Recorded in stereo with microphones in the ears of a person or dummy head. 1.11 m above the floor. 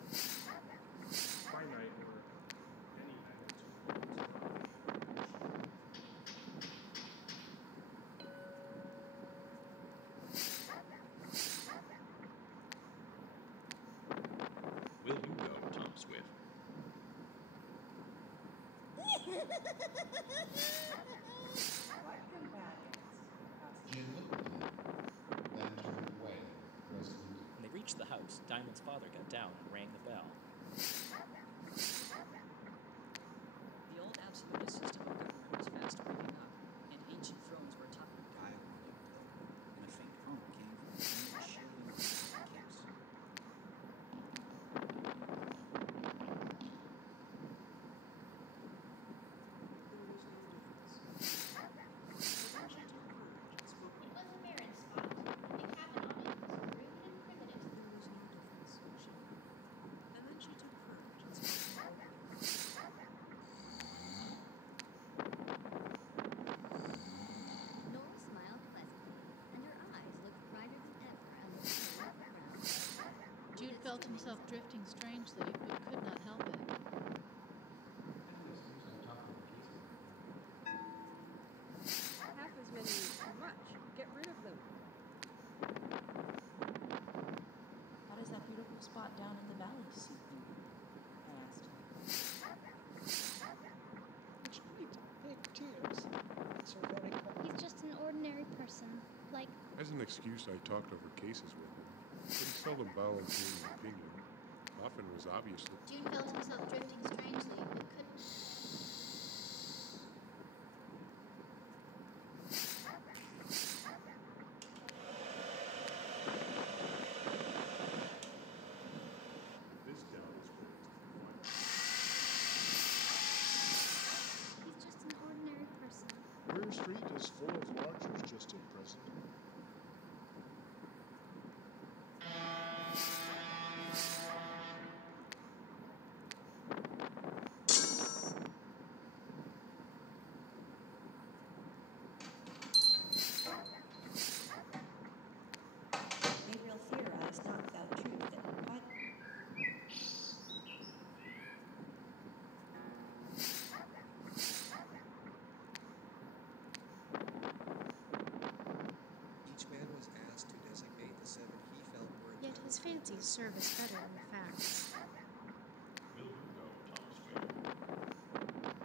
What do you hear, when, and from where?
1.5 s a man speaking: 70° left (ahead or behind), 1.2 m
5.9 s hammering: 50° left (ahead or behind), 6 m
8.2 s a clink: 10° right (ahead or behind), 1.7 m
15.0 s a man speaking: 60° left (ahead or behind), 1.4 m
19.0 s laughter: 10° left (ahead or behind), 0.7 m
22.0 s a woman speaking: 15° right (ahead or behind), 2.5 m
23.9 s a man speaking: 35° right (ahead or behind), 5.5 m
27.6 s a man speaking: 40° right (ahead or behind), 0.7 m
33.9 s a man speaking: 75° right (ahead or behind), 1.4 m
38.2 s a man speaking: 60° right (ahead or behind), 2 m
44.1 s tapping: 35° right (ahead or behind), 9.5 m
49.9 s a woman speaking: 45° left (ahead or behind), 3 m
54.0 s a woman speaking: 45° left (ahead or behind), 6.5 m
57.8 s a woman speaking: 75° left (ahead or behind), 1.5 m
63.4 s snoring: 70° left (ahead or behind), 4 m
67.9 s a woman speaking: 55° left (ahead or behind), 1.0 m
73.6 s a woman speaking: centre (ahead or behind), 1.0 m
78.3 s a man speaking: 30° left (ahead or behind), 8 m
80.7 s a bell: 45° left (ahead or behind), 1.5 m
82.3 s a woman speaking: 10° right (ahead or behind), 0.6 m
88.1 s a woman speaking: 20° left (ahead or behind), 2 m
94.4 s a man speaking: 35° right (ahead or behind), 1.5 m
97.4 s a woman speaking: 35° right (ahead or behind), 0.6 m
99.8 s a man speaking: 65° right (ahead or behind), 0.6 m
105.9 s a woman speaking: 85° left, 4 m
108.2 s breathing: 65° left (ahead or behind), 3.5 m
113.1 s a finger snap: 35° right (ahead or behind), 6 m
114.6 s a hair dryer: 40° right (ahead or behind), 2.0 m
119.7 s a man speaking: 60° right (ahead or behind), 2.5 m
121.4 s a drill: 50° left (ahead or behind), 1.9 m
124.7 s a woman speaking: 70° right (ahead or behind), 2 m
126.5 s a man speaking: 25° left (ahead or behind), 1.2 m
132.2 s a car horn: 45° right (ahead or behind), 7.5 m
137.7 s a chime: 70° left (ahead or behind), 1.2 m
142.2 s a bell: centre (ahead or behind), 2 m
146.5 s a woman speaking: 40° right (ahead or behind), 2.5 m
148.9 s a bird: 10° left (ahead or behind), 2.5 m
152.7 s a piano: 45° right (ahead or behind), 0.9 m
159.5 s a man speaking: 55° right (ahead or behind), 1.5 m
162.4 s a woman speaking: 60° right (ahead or behind), 0.8 m
166.1 s a man speaking: centre (ahead or behind), 6.5 m